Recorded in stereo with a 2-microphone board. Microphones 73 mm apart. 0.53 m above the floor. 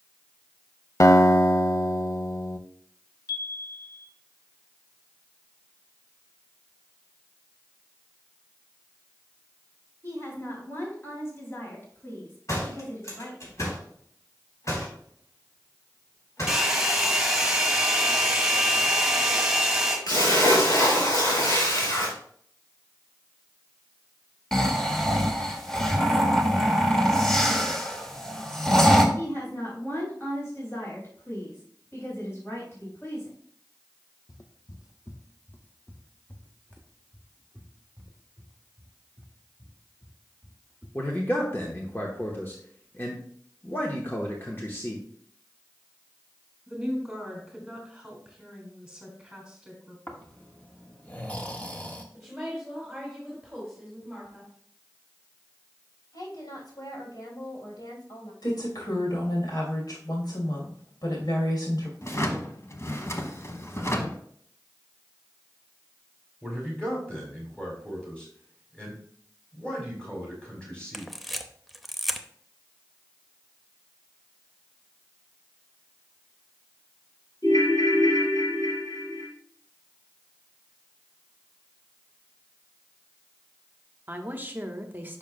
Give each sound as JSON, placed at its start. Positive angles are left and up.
{"t": 1.0, "sound": "a guitar", "side_deg": 50, "distance_m": 0.5}
{"t": 3.3, "sound": "a chime", "side_deg": 65, "distance_m": 0.8}
{"t": 10.0, "sound": "a woman speaking", "side_deg": 30, "distance_m": 3.0}
{"t": 12.5, "sound": "a door slam", "side_deg": 45, "distance_m": 3.5}
{"t": 16.5, "sound": "a hair dryer", "side_deg": -5, "distance_m": 1.9}
{"t": 20.1, "sound": "a splash", "side_deg": 65, "distance_m": 3.5}
{"t": 24.5, "sound": "snoring", "side_deg": 5, "distance_m": 1.1}
{"t": 29.1, "sound": "a woman speaking", "side_deg": 35, "distance_m": 3.5}
{"t": 34.3, "sound": "footsteps", "side_deg": 60, "distance_m": 1.0}
{"t": 41.0, "sound": "a man speaking", "side_deg": 30, "distance_m": 1.0}
{"t": 46.7, "sound": "a woman speaking", "side_deg": -10, "distance_m": 3.5}
{"t": 50.1, "sound": "snoring", "side_deg": 20, "distance_m": 1.1}
{"t": 52.1, "sound": "a woman speaking", "side_deg": 0, "distance_m": 2.5}
{"t": 56.1, "sound": "a woman speaking", "side_deg": 70, "distance_m": 3.5}
{"t": 58.4, "sound": "a woman speaking", "side_deg": 65, "distance_m": 3.0}
{"t": 62.0, "sound": "a drawer", "side_deg": 40, "distance_m": 0.9}
{"t": 66.4, "sound": "a man speaking", "side_deg": 15, "distance_m": 4.5}
{"t": 70.9, "sound": "a camera shutter", "side_deg": 0, "distance_m": 0.6}
{"t": 77.4, "sound": "a ringtone", "side_deg": 60, "distance_m": 2.0}
{"t": 84.1, "sound": "a woman speaking", "side_deg": -25, "distance_m": 0.9}